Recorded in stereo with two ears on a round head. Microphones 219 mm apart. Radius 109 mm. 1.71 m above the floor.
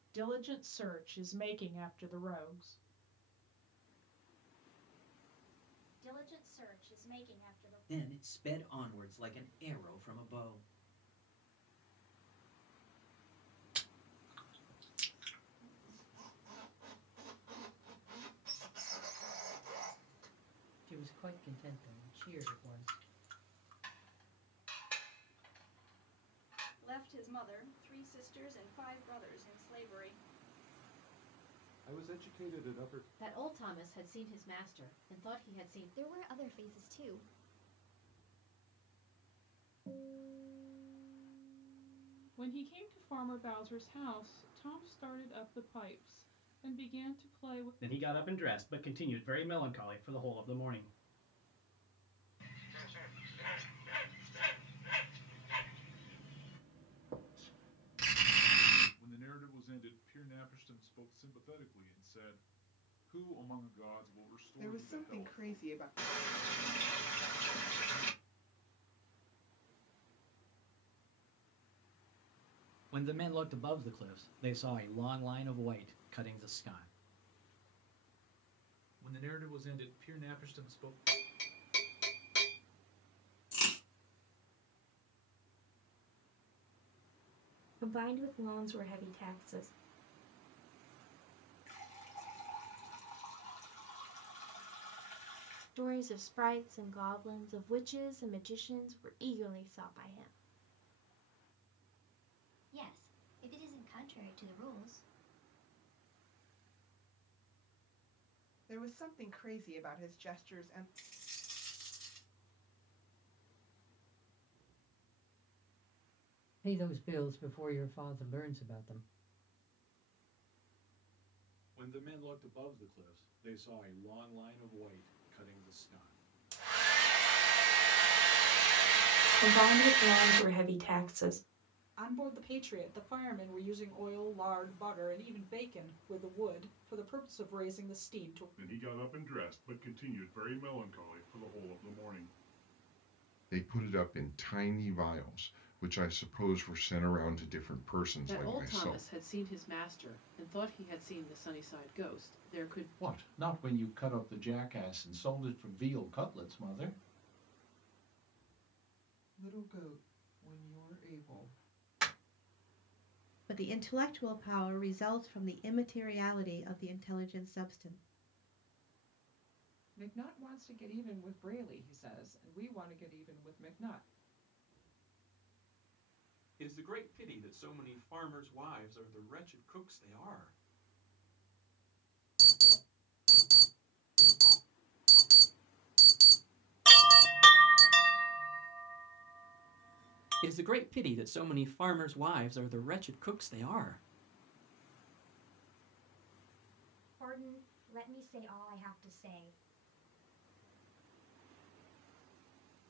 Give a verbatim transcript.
Diligent search is making after the rogues. Diligent search is making after the... Then it sped onwards like an arrow from a bow. She was quite content then, and cheered at once. Left his mother, three sisters, and five brothers in slavery. I was educated at upper... That old Thomas had seen his master, and thought he had seen... There were other faces, too. When he came to Farmer Bowser's house, Tom started up the pipes and began to play with... Then he got up and dressed, but continued very melancholy for the whole of the morning. When the narrative was ended, Pier Napishton spoke sympathetically and said, "Who among the gods will restore..." There was something crazy about that. When the men looked above the cliffs, they saw a long line of white cutting the sky. When the narrative was ended, Pier Napishton spoke... Combined with loans were heavy taxes. Stories of sprites and goblins, of witches and magicians were eagerly sought by him. Yes, if it isn't contrary to the rules. There was something crazy about his gestures and... Pay those bills before your father learns about them. When the men looked above the cliffs, they saw a long line of white cutting the sky. Combined with loans were heavy taxes. On board the Patriot, the firemen were using oil, lard, butter, and even bacon with the wood for the purpose of raising the steam to... Then he got up and dressed, but continued very melancholy for the whole of the morning. They put it up in tiny vials, which I suppose were sent around to different persons that like old myself. Thomas had seen his master, and thought he had seen the Sunnyside ghost. There could... What? Not when you cut up the jackass and sold it for veal cutlets, Mother. Little goat, when you're able... But the intellectual power results from the immateriality of the intelligent substance. McNutt wants to get even with Braley, he says, and we want to get even with McNutt. It is a great pity that so many farmers' wives are the wretched cooks they are. It is a great pity that so many farmers' wives are the wretched cooks they are. Pardon, let me say all I have to say.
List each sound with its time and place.
0.1 s a woman speaking: 60° right (ahead or behind), 1.1 m; by 2.8 s 30° left (ahead or behind), 0.7 m
6.0 s a woman speaking: 60° left (ahead or behind), 1.4 m
7.9 s a man speaking: 30° left (ahead or behind), 1.1 m
13.8 s chewing: 5° right (ahead or behind), 0.9 m
15.6 s a squeak: 40° right (ahead or behind), 1.7 m
20.9 s a man speaking: 30° right (ahead or behind), 1.0 m
22.2 s a running tap: 25° right (ahead or behind), 0.7 m
23.8 s dishes clattering: 5° left (ahead or behind), 0.7 m
26.8 s a woman speaking: 45° left (ahead or behind), 1.3 m
31.9 s a man speaking: 15° right (ahead or behind), 0.6 m
33.2 s a woman speaking: 25° left (ahead or behind), 1.0 m
36.0 s a woman speaking: 55° right (ahead or behind), 0.6 m
39.9 s a guitar: 20° right (ahead or behind), 0.9 m
42.4 s a woman speaking: 25° left (ahead or behind), 0.6 m
47.8 s a man speaking: 45° left (ahead or behind), 0.6 m
52.4 s a bird: 50° left (ahead or behind), 0.7 m
55.6 s writing: 35° right (ahead or behind), 1.3 m
59.0 s a man speaking: 45° left (ahead or behind), 0.7 m
64.6 s a woman speaking: 30° left (ahead or behind), 0.6 m
66.0 s a running tap: 10° left (ahead or behind), 0.9 m
72.9 s a man speaking: 60° right (ahead or behind), 0.6 m
79.0 s a man speaking: 50° right (ahead or behind), 0.9 m
81.1 s a bell: 45° left (ahead or behind), 1.0 m
83.5 s a crack: 50° left (ahead or behind), 1.4 m
87.8 s a woman speaking: 40° right (ahead or behind), 0.9 m
91.7 s a running tap: 30° left (ahead or behind), 0.8 m
95.8 s a woman speaking: 50° right (ahead or behind), 0.9 m
102.7 s a woman speaking: 60° right (ahead or behind), 1.3 m
108.7 s a woman speaking: 5° left (ahead or behind), 0.8 m
111.0 s a dropped coin: centre (ahead or behind), 2 m
116.6 s a man speaking: 10° left (ahead or behind), 0.6 m
121.8 s a man speaking: 45° right (ahead or behind), 1.4 m
126.5 s a hair dryer: 50° right (ahead or behind), 0.8 m
129.4 s a woman speaking: 75° right (ahead or behind), 1.3 m
132.0 s a woman speaking: 20° right (ahead or behind), 0.7 m
138.6 s a man speaking: 25° right (ahead or behind), 1.7 m
143.5 s a man speaking: 40° left (ahead or behind), 0.5 m
148.3 s a woman speaking: 35° left (ahead or behind), 0.8 m
153.0 s a man speaking: 5° right (ahead or behind), 1.2 m
159.4 s a woman speaking: 25° left (ahead or behind), 1.2 m
162.0 s crushing: 5° right (ahead or behind), 0.8 m
163.5 s a woman speaking: 35° left (ahead or behind), 0.5 m
170.0 s a woman speaking: centre (ahead or behind), 1.0 m
176.6 s a man speaking: 10° right (ahead or behind), 1.5 m
182.4 s an alarm: 40° right (ahead or behind), 1.4 m
186.8 s a chime: 5° left (ahead or behind), 0.6 m
190.4 s a man speaking: 30° right (ahead or behind), 0.5 m
197.2 s a woman speaking: 40° right (ahead or behind), 1.5 m